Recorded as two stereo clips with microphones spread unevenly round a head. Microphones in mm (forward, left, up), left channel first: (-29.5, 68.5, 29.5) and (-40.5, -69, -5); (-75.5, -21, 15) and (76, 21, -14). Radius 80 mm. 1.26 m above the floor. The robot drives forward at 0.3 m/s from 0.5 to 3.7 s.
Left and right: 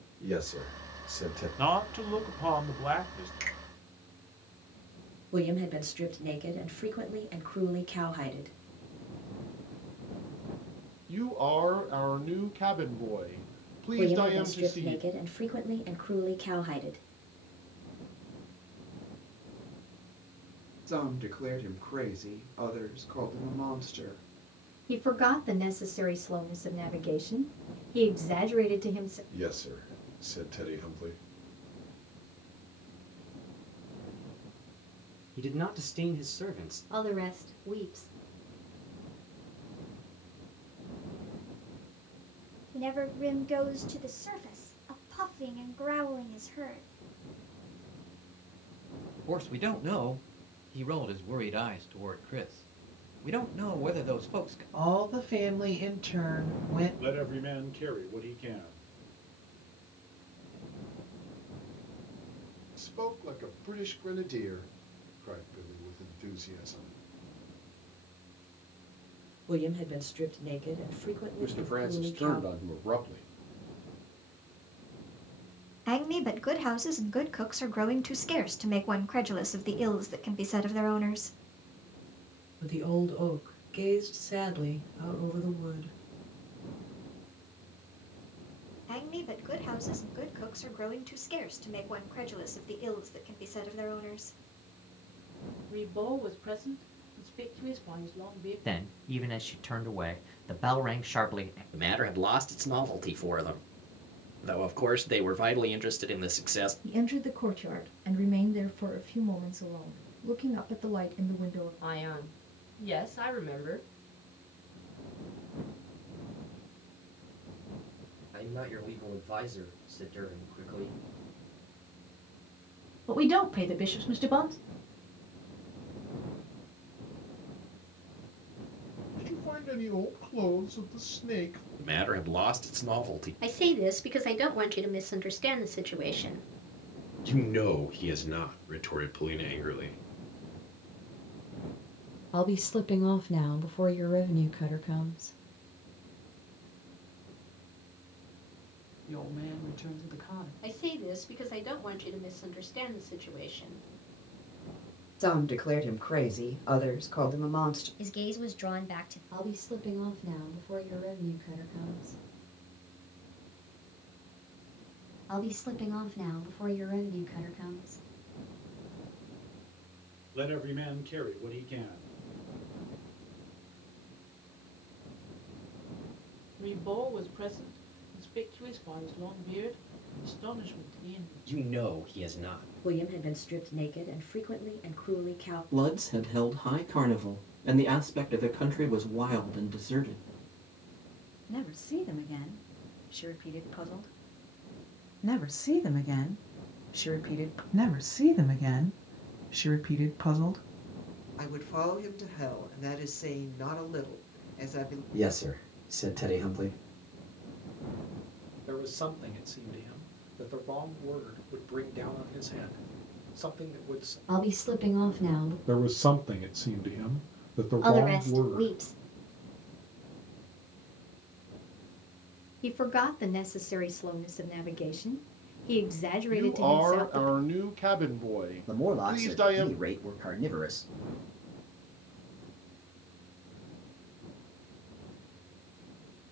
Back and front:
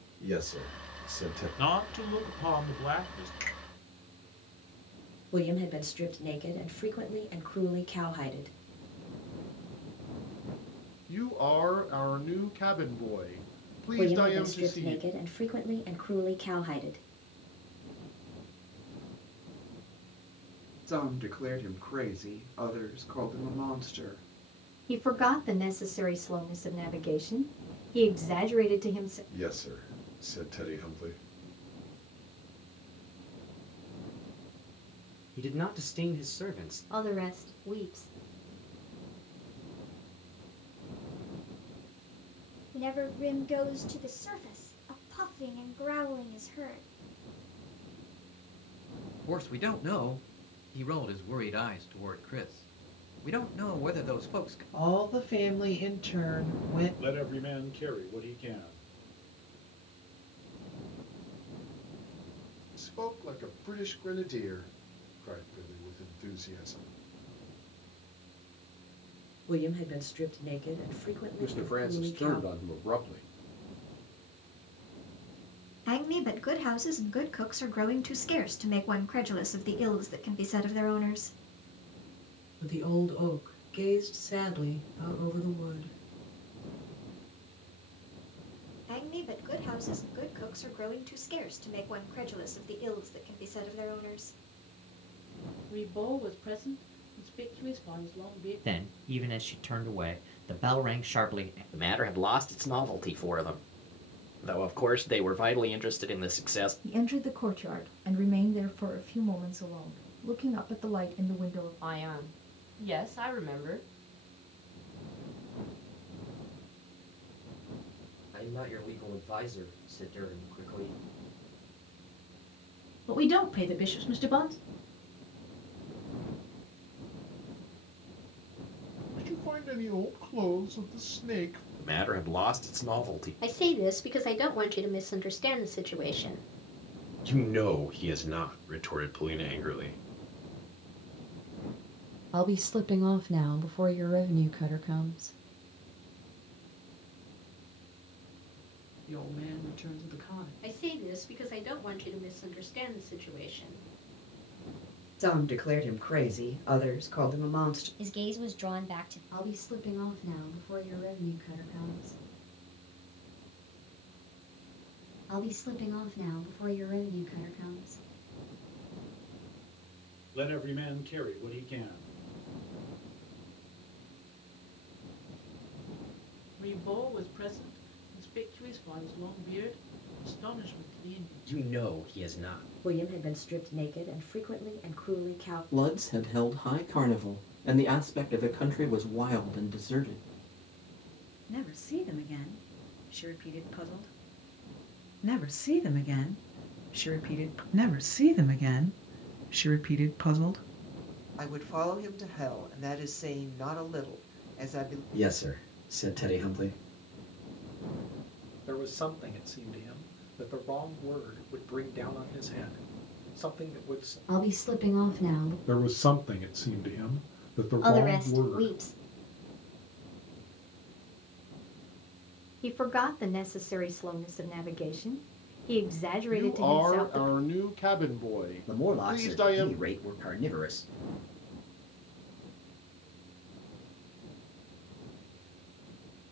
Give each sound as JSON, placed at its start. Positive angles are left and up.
{"t": 0.2, "sound": "a man speaking", "azimuth_deg": -20, "distance_m": 1.4}
{"t": 1.6, "sound": "a man speaking", "azimuth_deg": -170, "distance_m": 0.6}
{"t": 3.4, "sound": "a finger snap", "azimuth_deg": -85, "distance_m": 1.0}
{"t": 5.3, "sound": "a woman speaking", "azimuth_deg": -105, "distance_m": 1.4}
{"t": 11.1, "sound": "a man speaking", "azimuth_deg": -140, "distance_m": 0.8}
{"t": 14.0, "sound": "a woman speaking", "azimuth_deg": -80, "distance_m": 1.7}
{"t": 20.9, "sound": "a woman speaking", "azimuth_deg": -65, "distance_m": 1.9}
{"t": 24.9, "sound": "a woman speaking", "azimuth_deg": -75, "distance_m": 1.8}
{"t": 29.3, "sound": "a man speaking", "azimuth_deg": -75, "distance_m": 1.3}
{"t": 35.4, "sound": "a man speaking", "azimuth_deg": -75, "distance_m": 0.7}
{"t": 36.9, "sound": "a woman speaking", "azimuth_deg": -60, "distance_m": 0.7}
{"t": 42.7, "sound": "a woman speaking", "azimuth_deg": -115, "distance_m": 1.4}
{"t": 49.3, "sound": "a man speaking", "azimuth_deg": -135, "distance_m": 0.7}
{"t": 54.7, "sound": "a woman speaking", "azimuth_deg": -110, "distance_m": 1.1}
{"t": 57.0, "sound": "a man speaking", "azimuth_deg": -105, "distance_m": 1.9}
{"t": 62.8, "sound": "a man speaking", "azimuth_deg": -95, "distance_m": 1.5}
{"t": 69.5, "sound": "a woman speaking", "azimuth_deg": -145, "distance_m": 1.3}
{"t": 71.4, "sound": "a man speaking", "azimuth_deg": -105, "distance_m": 0.8}
{"t": 75.9, "sound": "a woman speaking", "azimuth_deg": -175, "distance_m": 0.8}
{"t": 82.6, "sound": "a woman speaking", "azimuth_deg": -105, "distance_m": 2.5}
{"t": 88.9, "sound": "a woman speaking", "azimuth_deg": 135, "distance_m": 1.2}
{"t": 95.7, "sound": "a woman speaking", "azimuth_deg": -85, "distance_m": 1.9}
{"t": 98.7, "sound": "a man speaking", "azimuth_deg": -15, "distance_m": 0.6}
{"t": 101.7, "sound": "a man speaking", "azimuth_deg": -80, "distance_m": 0.7}
{"t": 106.8, "sound": "a woman speaking", "azimuth_deg": -60, "distance_m": 1.4}
{"t": 111.8, "sound": "a man speaking", "azimuth_deg": 95, "distance_m": 1.2}
{"t": 118.3, "sound": "a man speaking", "azimuth_deg": -95, "distance_m": 1.2}
{"t": 123.1, "sound": "a woman speaking", "azimuth_deg": -165, "distance_m": 0.9}
{"t": 129.2, "sound": "a man speaking", "azimuth_deg": 55, "distance_m": 0.5}
{"t": 131.8, "sound": "a man speaking", "azimuth_deg": -90, "distance_m": 0.7}
{"t": 133.4, "sound": "a woman speaking", "azimuth_deg": -95, "distance_m": 0.8}
{"t": 137.2, "sound": "a man speaking", "azimuth_deg": 105, "distance_m": 0.8}
{"t": 142.3, "sound": "a woman speaking", "azimuth_deg": 35, "distance_m": 0.5}
{"t": 149.1, "sound": "a woman speaking", "azimuth_deg": 155, "distance_m": 1.6}
{"t": 150.6, "sound": "a woman speaking", "azimuth_deg": 150, "distance_m": 1.5}
{"t": 155.2, "sound": "a woman speaking", "azimuth_deg": 145, "distance_m": 1.3}
{"t": 158.0, "sound": "a woman speaking", "azimuth_deg": 55, "distance_m": 0.6}
{"t": 159.3, "sound": "a woman speaking", "azimuth_deg": -150, "distance_m": 1.3}
{"t": 165.3, "sound": "a woman speaking", "azimuth_deg": 170, "distance_m": 1.6}
{"t": 170.3, "sound": "a man speaking", "azimuth_deg": -105, "distance_m": 2.0}
{"t": 176.6, "sound": "a woman speaking", "azimuth_deg": -140, "distance_m": 1.4}
{"t": 181.5, "sound": "a man speaking", "azimuth_deg": -135, "distance_m": 1.1}
{"t": 182.8, "sound": "a woman speaking", "azimuth_deg": 115, "distance_m": 0.8}
{"t": 185.7, "sound": "a man speaking", "azimuth_deg": -115, "distance_m": 2.0}
{"t": 191.5, "sound": "a woman speaking", "azimuth_deg": 150, "distance_m": 0.9}
{"t": 195.2, "sound": "a woman speaking", "azimuth_deg": 155, "distance_m": 0.8}
{"t": 197.7, "sound": "a woman speaking", "azimuth_deg": -25, "distance_m": 0.6}
{"t": 201.4, "sound": "a woman speaking", "azimuth_deg": 100, "distance_m": 0.9}
{"t": 205.1, "sound": "a man speaking", "azimuth_deg": -165, "distance_m": 1.2}
{"t": 208.7, "sound": "a man speaking", "azimuth_deg": -80, "distance_m": 1.7}
{"t": 214.3, "sound": "a woman speaking", "azimuth_deg": -115, "distance_m": 1.7}
{"t": 215.7, "sound": "a man speaking", "azimuth_deg": -140, "distance_m": 0.7}
{"t": 217.8, "sound": "a woman speaking", "azimuth_deg": -115, "distance_m": 1.4}
{"t": 222.6, "sound": "a woman speaking", "azimuth_deg": 105, "distance_m": 0.6}
{"t": 226.3, "sound": "a man speaking", "azimuth_deg": -105, "distance_m": 0.6}
{"t": 228.7, "sound": "a man speaking", "azimuth_deg": -120, "distance_m": 0.6}